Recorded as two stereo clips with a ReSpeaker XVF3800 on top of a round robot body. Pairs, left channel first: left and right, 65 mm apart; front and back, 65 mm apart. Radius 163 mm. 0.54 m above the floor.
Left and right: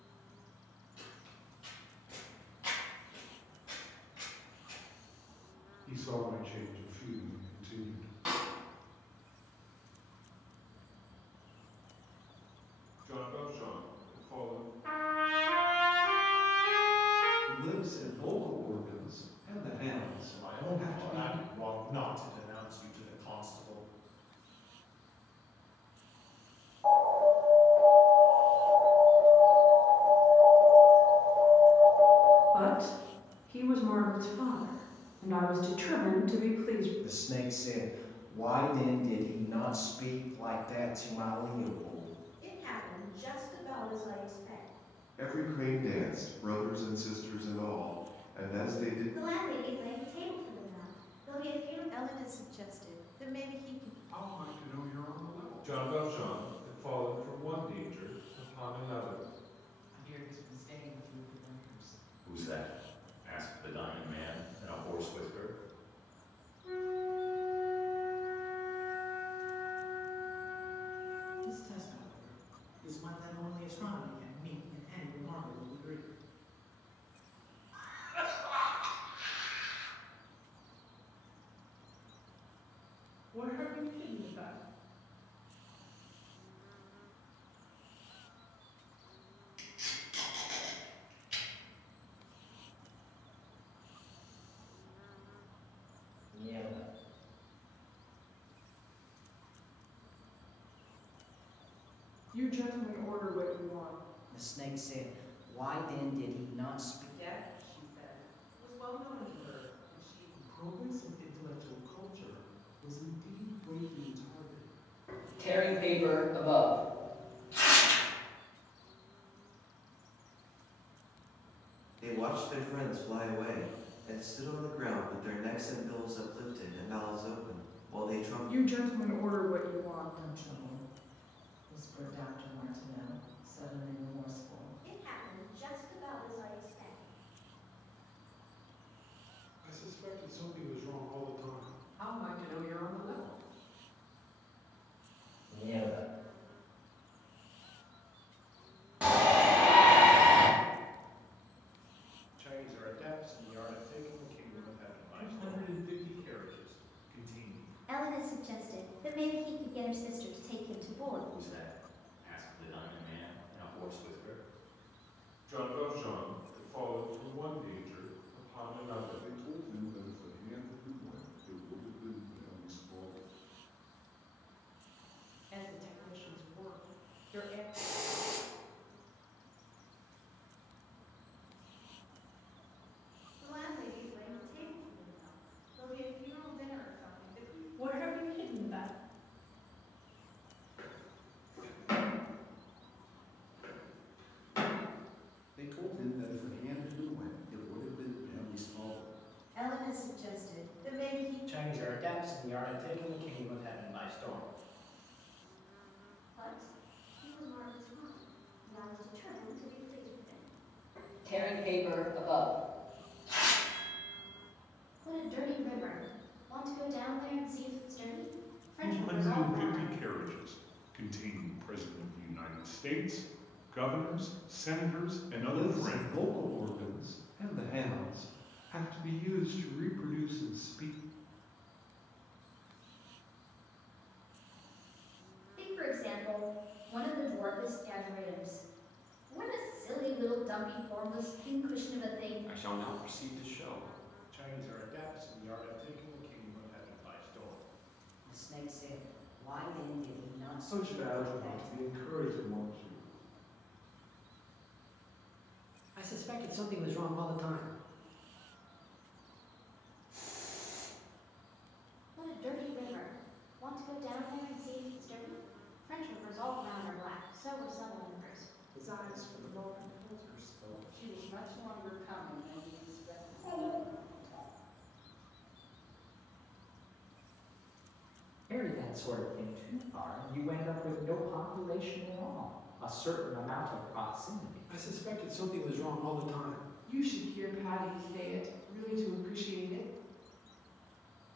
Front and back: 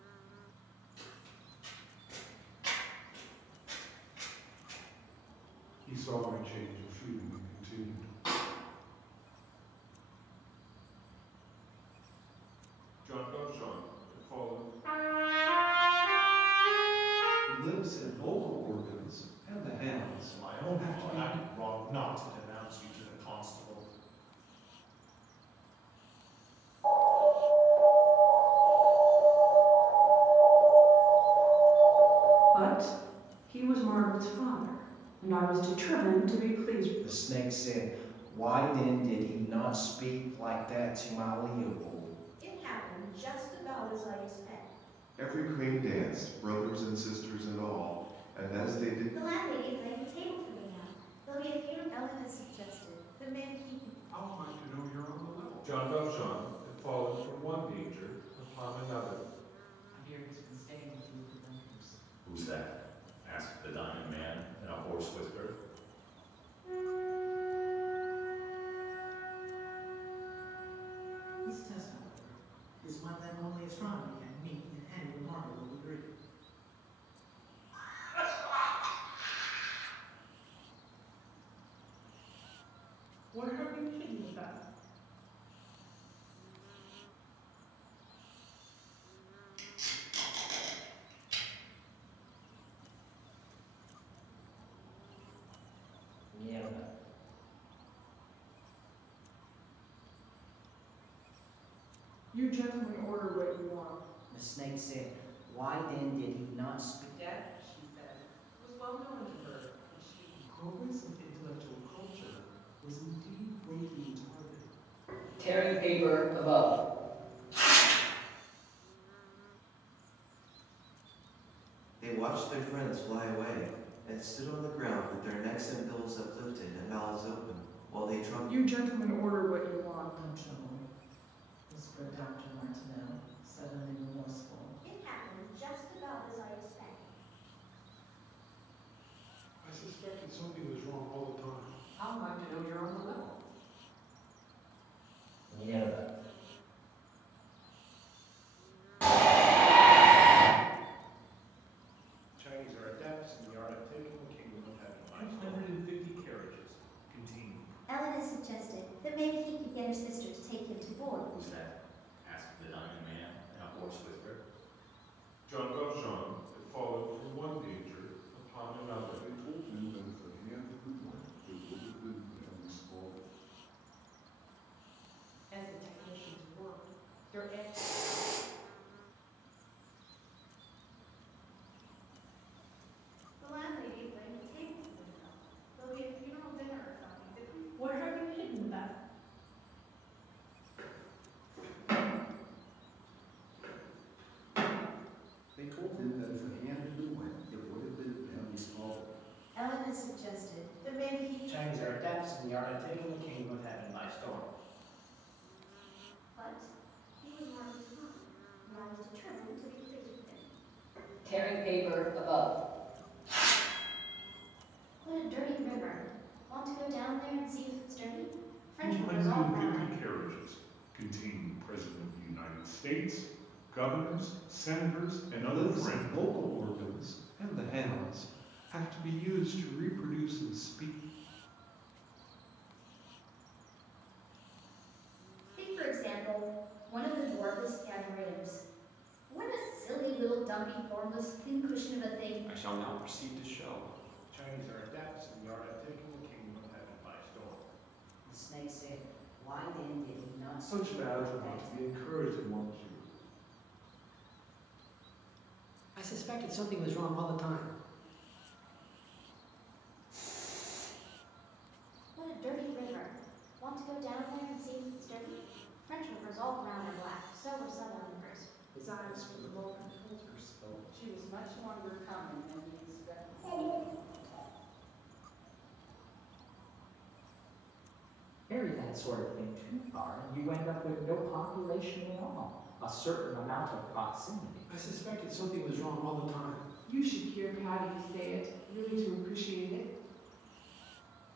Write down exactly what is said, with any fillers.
He saw my change of feeling and continued. John Beltran and followed. Lives in vocal organs and the hands. My own fault, acting wrong not to denounce you to the constable. But he was Margaret's father, and I was determined to be pleased. The snake said, "Why then did he not speak like that to my Leopold?" It happened just about as I expect. Every crane danced, brothers and sisters and all, and as they did... The landlady had laid the table for them now. There'll be a funeral. Ellen has suggested that maybe he could... How am I to know you're on the level? John Beltran had fallen from one danger upon another. I fear he's been staying with you at the Dunkers. Who's that? Asked the Diamond Man in a hoarse whisper. This test, however, is one that only astronomy and me and Annie and Margaret will agree. Where have you hidden the gun? Mierda. You gentlemen order what you want. The snake said, "Why then did he not speak?" Death, she said, was well known to her, and she... The progress of intellectual culture was indeed greatly retarded. Tearing paper above. They watched their friends fly away, and stood on the ground with their necks and bills uplifted and mouths open, while they trumpeted. You gentlemen order what you want. No trouble, whispered Doctor Martineau, suddenly remorseful. It happened just about as I expected. I suspected something was wrong all the time. How am I to know you're on the level? Mierda. Chinese are adepts in the art of taking the kingdom of heaven by storm. one hundred fifty carriages. Continue. Ellen has suggested that maybe he could get her sister to take him to board. Who's that? Asked the Diamond Man in a hoarse whisper. John Valjean had fallen from one danger upon another. They told him that if the hand had been wet, it would have been at least scalded. As the technicians worked, their... The landlady is laying the table for them now. There'll be a funeral dinner or something. The priest... Where have you hidden the gun? They told him that if the hand had been wet, it would have been badly scalded. Ellen has suggested that maybe he... Chinese are adepts in the art of taking the kingdom of heaven by storm. But he was Margaret's father, and I was determined to be pleased with him. Tearing paper above. What a dirty river. Want to go down there and see if it's dirty? French rivers all black. two hundred fifty carriages, containing the President of the United States, governors, senators, and other friends. Vocal organs and the hands have to be used to reproduce and speak. Take, for example, one of the dwarfest aggregators. What a silly little dumpy, formless pincushion of a thing. I shall now proceed to show. Chinese are adepts in the art of taking the kingdom of heaven by storm. The snake said, "Why then did he not speak?" Such matters like are not that? to be encouraged amongst you. I suspected something was wrong all the time. What a dirty river. Want to go down there and see if it's dirty? French rivers all brown or black. So were southern rivers. His eyes for the moment told her so. She was much longer coming than he expected. Carry that sort of thing too far, and you end up with no population at all. A certain amount of proximity. I suspected something was wrong all the time. You should hear Patty say it, really to appreciate it.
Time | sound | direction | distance
1.0 | footsteps | 20° right | 1.1 m
5.9 | a man speaking | 35° right | 1.1 m
8.2 | a snare drum | 5° right | 0.7 m
13.1 | a man speaking | 125° right | 0.9 m
14.8 | a trumpet | 25° left | 1.8 m
17.5 | a man speaking | 25° left | 1.3 m
20.3 | a man speaking | 95° left | 1.3 m
26.8 | an alarm | 10° left | 1.4 m
32.5 | a woman speaking | 50° left | 1.0 m
37.0 | a man speaking | 75° left | 0.8 m
42.4 | a woman speaking | 85° left | 1.2 m
45.2 | a man speaking | 120° left | 0.7 m
49.1 | a woman speaking | 30° right | 1.0 m
51.9 | a woman speaking | straight ahead | 0.6 m
54.1 | a man speaking | 5° left | 1.2 m
55.6 | a man speaking | 5° right | 1.2 m
59.9 | a woman speaking | 35° left | 1.8 m
62.2 | a man speaking | 25° left | 1.9 m
66.6 | a flute | 40° left | 1.6 m
71.5 | a man speaking | 175° left | 1.3 m
77.7 | a cough | 20° right | 0.9 m
83.3 | a woman speaking | 105° right | 0.8 m
89.6 | tape being pulled | 170° right | 0.6 m
96.3 | a man speaking | 60° right | 0.7 m
102.3 | a woman speaking | 165° left | 1.4 m
104.3 | a man speaking | 175° right | 0.6 m
107.2 | a woman speaking | 100° left | 1.3 m
110.3 | a woman speaking | 105° left | 0.9 m
115.1 | tearing paper | 35° left | 1.2 m
122.0 | a man speaking | 25° right | 1.4 m
128.5 | a woman speaking | 125° left | 0.6 m
130.2 | a woman speaking | 25° left | 2.0 m
134.8 | a woman speaking | 40° left | 1.8 m
139.6 | a man speaking | 65° right | 0.8 m
142.0 | a man speaking | 35° left | 1.8 m
145.5 | a man speaking | 50° left | 1.7 m
149.0 | a shout | 40° right | 1.0 m
152.4 | a man speaking | 145° right | 0.7 m
155.2 | a man speaking | 135° right | 0.8 m
157.9 | a woman speaking | 25° right | 0.8 m
161.3 | a man speaking | 130° left | 1.2 m
165.5 | a man speaking | 60° right | 1.2 m
169.2 | a man speaking | 160° right | 1.4 m
175.5 | a woman speaking | 15° left | 0.7 m
177.7 | a hiss | 10° right | 1.3 m
183.4 | a woman speaking | 35° left | 1.7 m
187.8 | a woman speaking | 30° left | 1.5 m
190.8 | a drawer | 125° left | 0.6 m
195.6 | a man speaking | 150° left | 0.7 m
199.6 | a woman speaking | 15° right | 1.3 m
201.5 | a man speaking | 5° right | 1.2 m
206.4 | a woman speaking | 80° left | 1.9 m
210.9 | tearing paper | 75° left | 1.0 m
213.7 | a chime | 175° right | 0.5 m
215.1 | a woman speaking | 85° left | 0.9 m
218.8 | a man speaking | 5° left | 0.8 m
225.4 | a man speaking | 100° left | 0.6 m
235.6 | a woman speaking | 145° right | 0.9 m
242.5 | a man speaking | 115° left | 0.6 m
244.3 | a man speaking | 175° right | 0.6 m
248.2 | a man speaking | 15° right | 1.1 m
250.7 | a man speaking | 30° left | 1.6 m
256.0 | a man speaking | 70° right | 0.6 m
260.1 | a hiss | 20° right | 0.8 m
262.2 | a woman speaking | 30° left | 1.6 m
268.7 | a woman speaking | 70° right | 0.8 m
270.9 | a woman speaking | 35° left | 1.6 m
273.2 | a child speaking | 90° left | 1.4 m
278.5 | a man speaking | 15° left | 1.8 m
284.7 | a man speaking | 55° left | 1.4 m
286.9 | a woman speaking | 20° left | 1.9 m